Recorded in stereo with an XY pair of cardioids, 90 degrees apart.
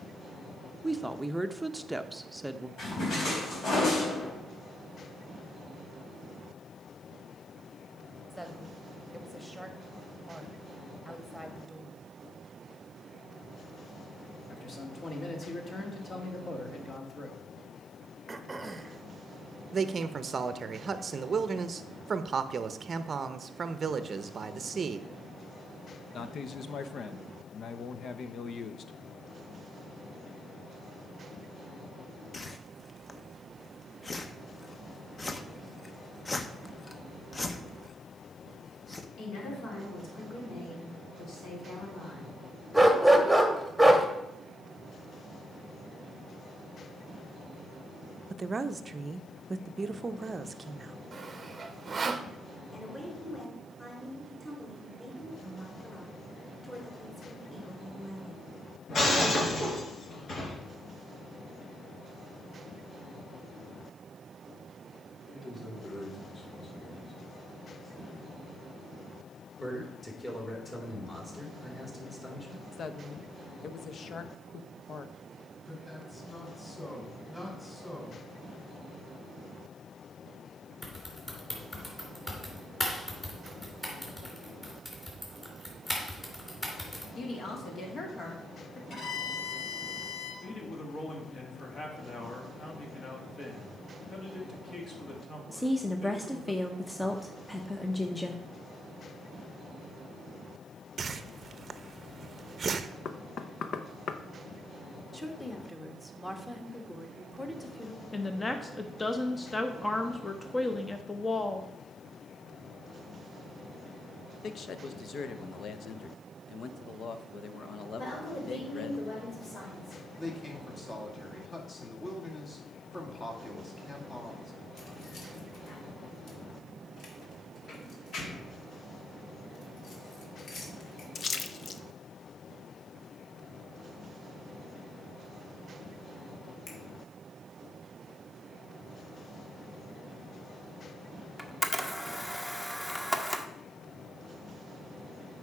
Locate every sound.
0.8 s a woman speaking: 10° right, 0.7 m
2.8 s a splash: 65° left, 4 m
8.3 s a woman speaking: straight ahead, 1.5 m
14.5 s a man speaking: 45° left, 1.8 m
18.3 s throat clearing: 25° right, 0.8 m
19.7 s a man speaking: 45° right, 0.6 m
26.1 s a man speaking: 65° left, 0.7 m
32.3 s a whoosh: 25° left, 0.8 m
39.2 s a woman speaking: 65° left, 4 m
42.7 s a dog barking: straight ahead, 1.4 m
48.3 s a woman speaking: 35° right, 0.6 m
51.1 s sawing: 40° right, 0.6 m
52.7 s a woman speaking: 5° left, 3.5 m
58.9 s breaking glass: 60° left, 3.5 m
65.3 s a man speaking: 50° left, 4.5 m
69.6 s a man speaking: 25° left, 3 m
72.7 s a woman speaking: 55° left, 0.8 m
75.7 s a man speaking: 15° left, 4 m
80.8 s typing on a keyboard: 25° left, 3 m
87.2 s a woman speaking: 60° left, 2.5 m
88.9 s a violin: 60° left, 4.5 m
90.4 s a man speaking: 50° left, 2.5 m
95.5 s a woman speaking: 10° left, 0.8 m
101.0 s a whoosh: 45° right, 0.6 m
103.0 s knocking: 60° left, 0.6 m
105.1 s a woman speaking: 10° left, 1.4 m
108.1 s a woman speaking: 20° left, 0.7 m
114.3 s a man speaking: 60° left, 0.7 m
118.0 s a woman speaking: 60° left, 4.5 m
120.2 s a man speaking: 35° left, 2 m
124.8 s keys jangling: 65° left, 1.9 m
131.2 s a splash: 50° left, 0.7 m
136.7 s a finger snap: 50° left, 2.5 m
141.4 s a camera shutter: 5° left, 1.0 m